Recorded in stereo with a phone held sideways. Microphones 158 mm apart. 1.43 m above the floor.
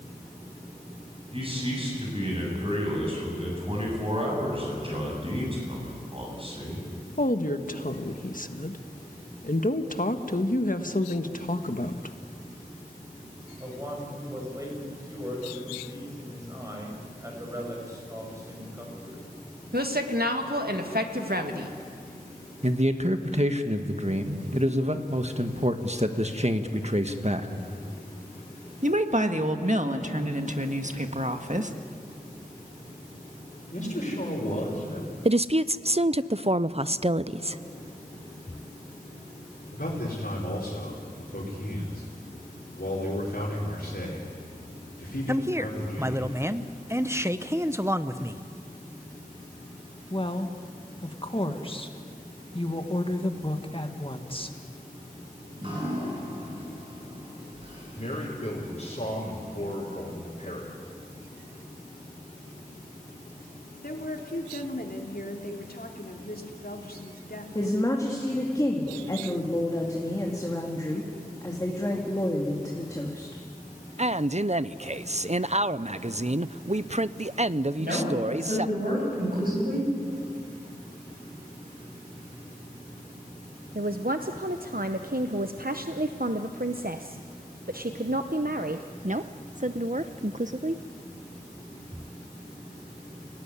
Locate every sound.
1.3 s a man speaking: 35° right (ahead or behind), 8 m
7.2 s a woman speaking: 60° left (ahead or behind), 1.5 m
13.6 s a man speaking: 20° right (ahead or behind), 7 m
19.7 s a woman speaking: 80° right, 2 m
22.6 s a man speaking: 45° right (ahead or behind), 1.4 m
28.8 s a woman speaking: 50° right (ahead or behind), 1.6 m
33.7 s a man speaking: 50° left (ahead or behind), 6.5 m
35.2 s a woman speaking: 40° right (ahead or behind), 0.6 m
39.7 s a man speaking: 90° left, 4.5 m
45.3 s a man speaking: 15° right (ahead or behind), 0.9 m
50.1 s a woman speaking: 35° left (ahead or behind), 1.9 m
55.5 s dripping: 30° right (ahead or behind), 7.5 m
58.0 s a man speaking: 50° left (ahead or behind), 5.5 m
63.8 s a woman speaking: 75° left (ahead or behind), 3 m
67.5 s a woman speaking: 20° left (ahead or behind), 2.5 m
74.0 s a man speaking: 45° right (ahead or behind), 0.6 m
77.8 s a woman speaking: 70° right (ahead or behind), 10 m
83.8 s a man speaking: 70° right (ahead or behind), 0.8 m
89.0 s a woman speaking: 55° right (ahead or behind), 0.6 m